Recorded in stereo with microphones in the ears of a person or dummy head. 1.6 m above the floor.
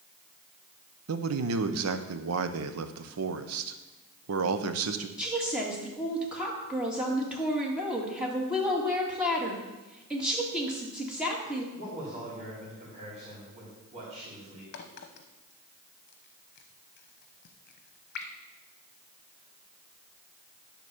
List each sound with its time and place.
1.1 s a man speaking: 80° right, 0.8 m
5.2 s a woman speaking: centre (ahead or behind), 2 m
11.8 s a man speaking: 50° right (ahead or behind), 4.5 m
14.7 s a crack: 50° left (ahead or behind), 0.9 m